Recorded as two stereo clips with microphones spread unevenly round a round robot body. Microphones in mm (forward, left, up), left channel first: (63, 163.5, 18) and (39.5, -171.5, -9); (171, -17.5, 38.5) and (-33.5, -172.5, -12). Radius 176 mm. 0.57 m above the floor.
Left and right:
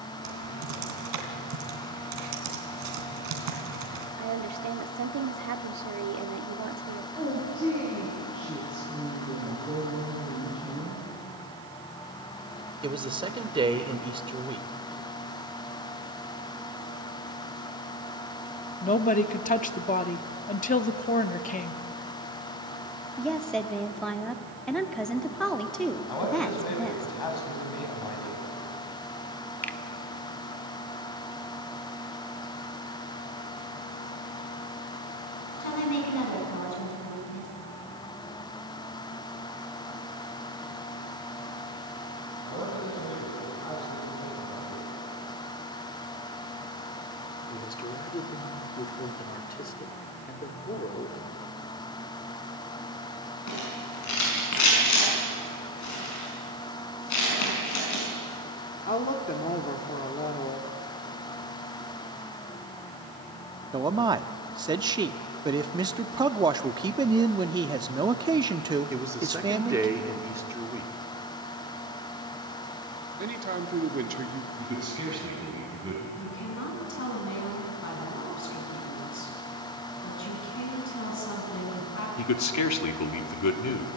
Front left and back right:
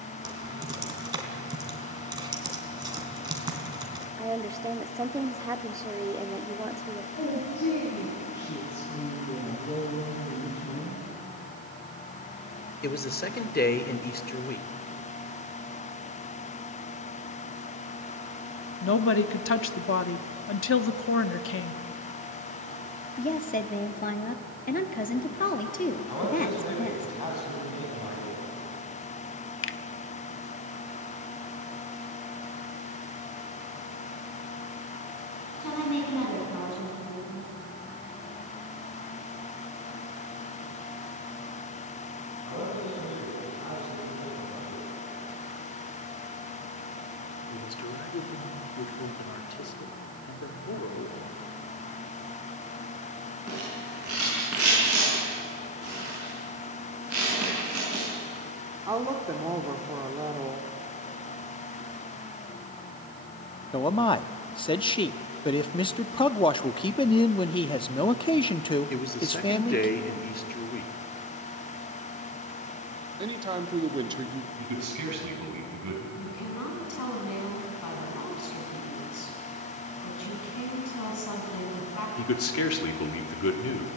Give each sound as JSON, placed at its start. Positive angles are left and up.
{"t": 0.2, "sound": "typing on a keyboard", "azimuth_deg": -70, "distance_m": 3.0}
{"t": 4.2, "sound": "a woman speaking", "azimuth_deg": -75, "distance_m": 1.1}
{"t": 7.1, "sound": "a woman speaking", "azimuth_deg": -5, "distance_m": 7.5}
{"t": 12.8, "sound": "a man speaking", "azimuth_deg": -20, "distance_m": 1.4}
{"t": 18.8, "sound": "a woman speaking", "azimuth_deg": 25, "distance_m": 0.9}
{"t": 23.2, "sound": "a woman speaking", "azimuth_deg": -10, "distance_m": 1.4}
{"t": 26.1, "sound": "a man speaking", "azimuth_deg": 70, "distance_m": 4.5}
{"t": 29.6, "sound": "a finger snap", "azimuth_deg": 0, "distance_m": 0.7}
{"t": 35.6, "sound": "a woman speaking", "azimuth_deg": 85, "distance_m": 5.0}
{"t": 42.4, "sound": "a man speaking", "azimuth_deg": 35, "distance_m": 5.5}
{"t": 47.5, "sound": "a man speaking", "azimuth_deg": 25, "distance_m": 1.7}
{"t": 53.5, "sound": "a rattle", "azimuth_deg": 130, "distance_m": 6.0}
{"t": 58.9, "sound": "a woman speaking", "azimuth_deg": 150, "distance_m": 1.1}
{"t": 63.7, "sound": "a man speaking", "azimuth_deg": -40, "distance_m": 0.7}
{"t": 68.9, "sound": "a man speaking", "azimuth_deg": -15, "distance_m": 1.6}
{"t": 73.2, "sound": "a man speaking", "azimuth_deg": -115, "distance_m": 1.1}
{"t": 74.6, "sound": "a man speaking", "azimuth_deg": -170, "distance_m": 4.5}
{"t": 76.2, "sound": "a woman speaking", "azimuth_deg": 35, "distance_m": 6.5}
{"t": 82.2, "sound": "a man speaking", "azimuth_deg": 65, "distance_m": 1.3}